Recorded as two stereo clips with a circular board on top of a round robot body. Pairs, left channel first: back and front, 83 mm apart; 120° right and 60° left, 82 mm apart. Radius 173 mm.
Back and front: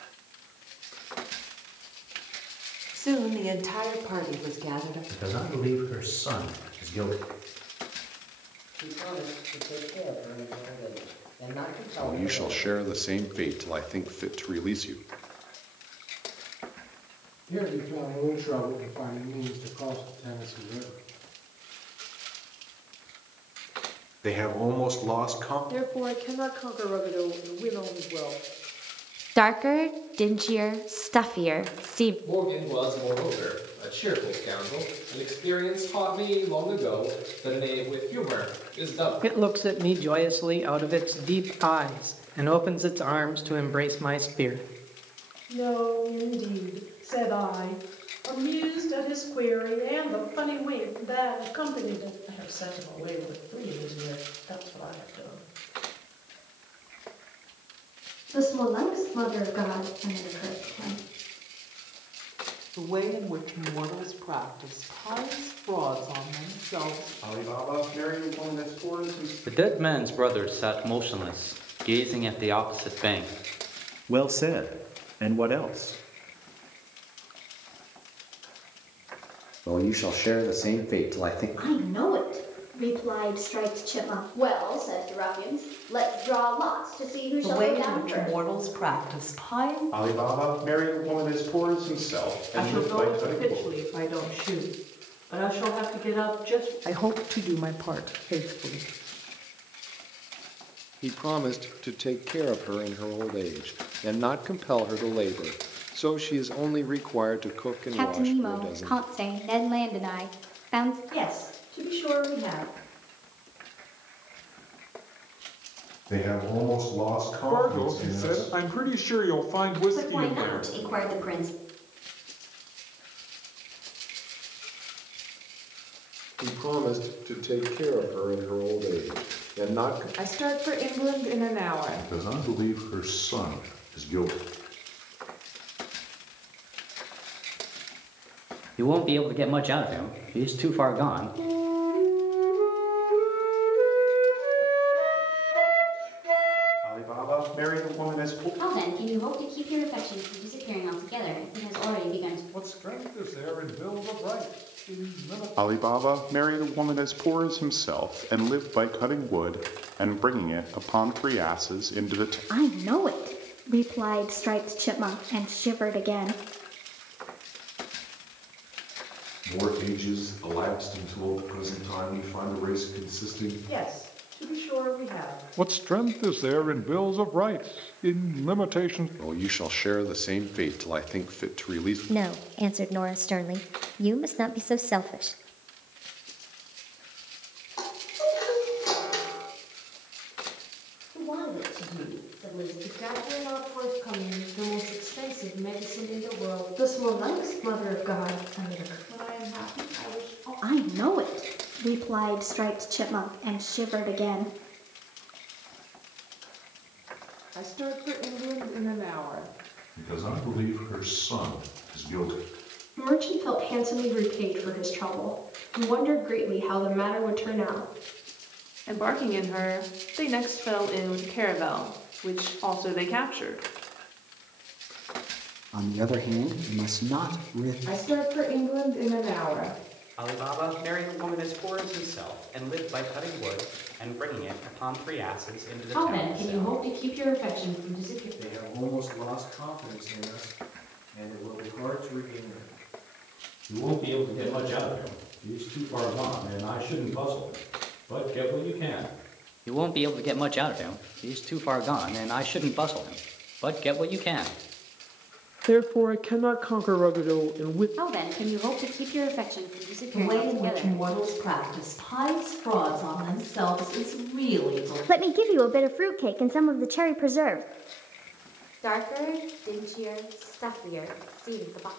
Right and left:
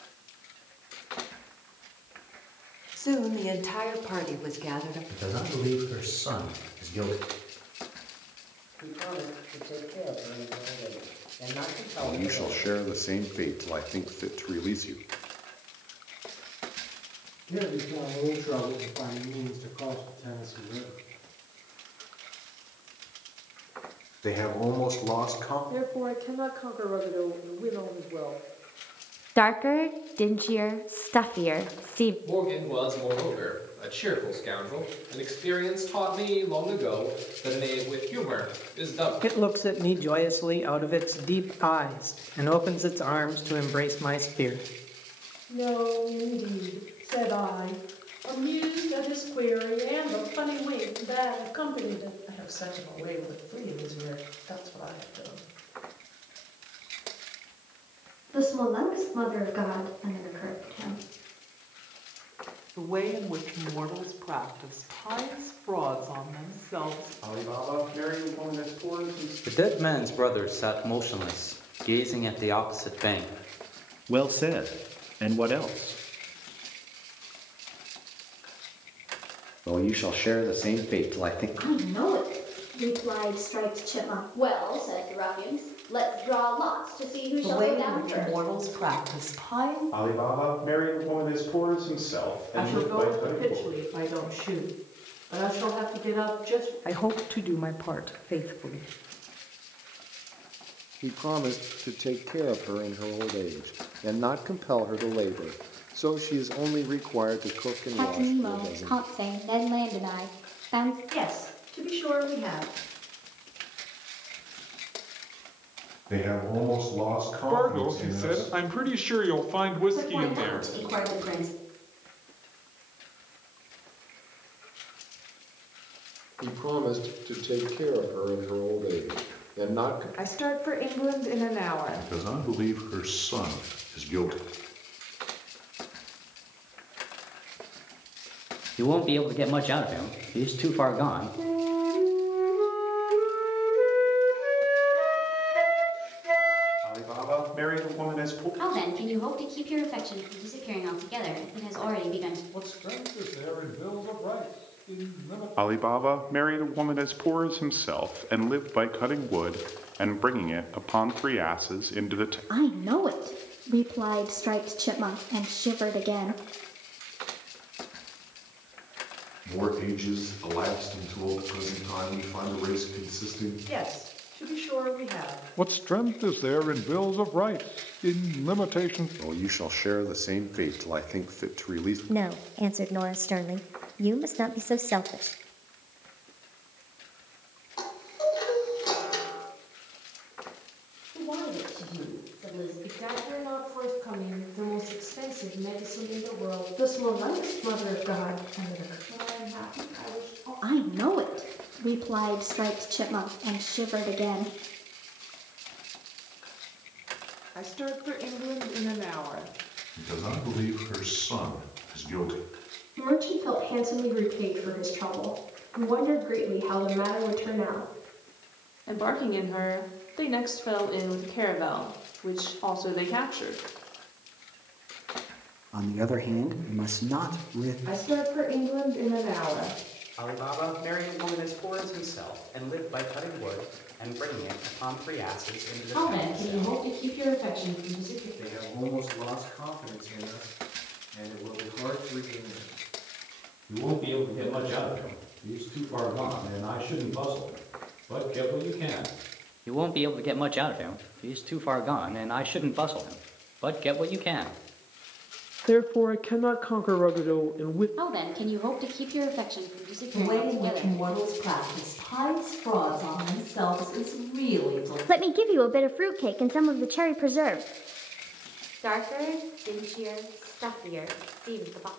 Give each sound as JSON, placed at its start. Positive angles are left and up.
{"t": 3.0, "sound": "a woman speaking", "azimuth_deg": -85, "distance_m": 2.0}
{"t": 5.1, "sound": "a man speaking", "azimuth_deg": 115, "distance_m": 3.0}
{"t": 8.8, "sound": "a man speaking", "azimuth_deg": 180, "distance_m": 4.0}
{"t": 12.0, "sound": "a man speaking", "azimuth_deg": -85, "distance_m": 1.5}
{"t": 17.5, "sound": "a man speaking", "azimuth_deg": -160, "distance_m": 7.0}
{"t": 24.2, "sound": "a man speaking", "azimuth_deg": -85, "distance_m": 2.5}
{"t": 25.7, "sound": "a man speaking", "azimuth_deg": 95, "distance_m": 1.4}
{"t": 29.4, "sound": "a woman speaking", "azimuth_deg": -80, "distance_m": 1.0}
{"t": 32.2, "sound": "a man speaking", "azimuth_deg": 160, "distance_m": 5.0}
{"t": 39.2, "sound": "a man speaking", "azimuth_deg": -65, "distance_m": 1.1}
{"t": 45.5, "sound": "a woman speaking", "azimuth_deg": -140, "distance_m": 3.5}
{"t": 52.3, "sound": "a woman speaking", "azimuth_deg": -165, "distance_m": 3.5}
{"t": 58.3, "sound": "a woman speaking", "azimuth_deg": 130, "distance_m": 6.5}
{"t": 62.8, "sound": "a woman speaking", "azimuth_deg": -5, "distance_m": 2.5}
{"t": 67.2, "sound": "a man speaking", "azimuth_deg": 120, "distance_m": 3.0}
{"t": 69.5, "sound": "a man speaking", "azimuth_deg": -70, "distance_m": 1.7}
{"t": 74.1, "sound": "a man speaking", "azimuth_deg": 10, "distance_m": 1.2}
{"t": 79.7, "sound": "a man speaking", "azimuth_deg": 180, "distance_m": 1.6}
{"t": 81.6, "sound": "a woman speaking", "azimuth_deg": -160, "distance_m": 6.0}
{"t": 84.3, "sound": "a woman speaking", "azimuth_deg": -135, "distance_m": 2.0}
{"t": 87.4, "sound": "a woman speaking", "azimuth_deg": 105, "distance_m": 3.0}
{"t": 89.9, "sound": "a man speaking", "azimuth_deg": -115, "distance_m": 4.5}
{"t": 92.6, "sound": "a woman speaking", "azimuth_deg": 115, "distance_m": 5.5}
{"t": 96.8, "sound": "a woman speaking", "azimuth_deg": -55, "distance_m": 1.4}
{"t": 101.0, "sound": "a man speaking", "azimuth_deg": 90, "distance_m": 0.9}
{"t": 107.9, "sound": "a woman speaking", "azimuth_deg": 80, "distance_m": 1.3}
{"t": 111.1, "sound": "a woman speaking", "azimuth_deg": 160, "distance_m": 6.0}
{"t": 116.1, "sound": "a man speaking", "azimuth_deg": 130, "distance_m": 3.0}
{"t": 117.5, "sound": "a man speaking", "azimuth_deg": 140, "distance_m": 1.8}
{"t": 120.0, "sound": "a woman speaking", "azimuth_deg": 105, "distance_m": 6.5}
{"t": 126.4, "sound": "a man speaking", "azimuth_deg": 45, "distance_m": 2.5}
{"t": 130.2, "sound": "a woman speaking", "azimuth_deg": -60, "distance_m": 2.0}
{"t": 132.0, "sound": "a man speaking", "azimuth_deg": 150, "distance_m": 1.7}
{"t": 138.8, "sound": "a man speaking", "azimuth_deg": -55, "distance_m": 1.5}
{"t": 141.4, "sound": "a flute", "azimuth_deg": -20, "distance_m": 3.0}
{"t": 146.8, "sound": "a man speaking", "azimuth_deg": 145, "distance_m": 4.5}
{"t": 148.6, "sound": "a woman speaking", "azimuth_deg": 155, "distance_m": 4.0}
{"t": 152.5, "sound": "a man speaking", "azimuth_deg": -120, "distance_m": 3.0}
{"t": 155.6, "sound": "a man speaking", "azimuth_deg": -5, "distance_m": 1.0}
{"t": 162.5, "sound": "a woman speaking", "azimuth_deg": 55, "distance_m": 1.0}
{"t": 169.4, "sound": "a man speaking", "azimuth_deg": 165, "distance_m": 4.5}
{"t": 173.7, "sound": "a woman speaking", "azimuth_deg": 150, "distance_m": 3.5}
{"t": 175.6, "sound": "a man speaking", "azimuth_deg": -65, "distance_m": 0.8}
{"t": 179.2, "sound": "a man speaking", "azimuth_deg": 100, "distance_m": 1.0}
{"t": 182.1, "sound": "a woman speaking", "azimuth_deg": 60, "distance_m": 0.9}
{"t": 187.8, "sound": "a chime", "azimuth_deg": -140, "distance_m": 2.5}
{"t": 191.2, "sound": "a woman speaking", "azimuth_deg": -155, "distance_m": 3.5}
{"t": 192.8, "sound": "a woman speaking", "azimuth_deg": 110, "distance_m": 6.0}
{"t": 196.8, "sound": "a woman speaking", "azimuth_deg": -135, "distance_m": 6.0}
{"t": 199.1, "sound": "a woman speaking", "azimuth_deg": 95, "distance_m": 6.0}
{"t": 200.6, "sound": "a woman speaking", "azimuth_deg": 40, "distance_m": 1.4}
{"t": 207.6, "sound": "a woman speaking", "azimuth_deg": -25, "distance_m": 1.8}
{"t": 210.0, "sound": "a man speaking", "azimuth_deg": 160, "distance_m": 4.5}
{"t": 213.0, "sound": "a woman speaking", "azimuth_deg": 100, "distance_m": 7.0}
{"t": 218.9, "sound": "a woman speaking", "azimuth_deg": -115, "distance_m": 2.0}
{"t": 225.7, "sound": "a man speaking", "azimuth_deg": 15, "distance_m": 1.6}
{"t": 227.8, "sound": "a woman speaking", "azimuth_deg": 130, "distance_m": 6.5}
{"t": 230.2, "sound": "a man speaking", "azimuth_deg": -75, "distance_m": 3.5}
{"t": 235.9, "sound": "a woman speaking", "azimuth_deg": -115, "distance_m": 5.0}
{"t": 238.4, "sound": "a man speaking", "azimuth_deg": 175, "distance_m": 6.0}
{"t": 243.7, "sound": "a man speaking", "azimuth_deg": 135, "distance_m": 6.0}
{"t": 249.7, "sound": "a man speaking", "azimuth_deg": 110, "distance_m": 1.3}
{"t": 255.7, "sound": "a man speaking", "azimuth_deg": -65, "distance_m": 0.7}
{"t": 258.0, "sound": "a woman speaking", "azimuth_deg": 50, "distance_m": 1.9}
{"t": 260.1, "sound": "a woman speaking", "azimuth_deg": -145, "distance_m": 4.0}
{"t": 265.1, "sound": "a woman speaking", "azimuth_deg": 20, "distance_m": 0.7}
{"t": 268.8, "sound": "a woman speaking", "azimuth_deg": 125, "distance_m": 2.5}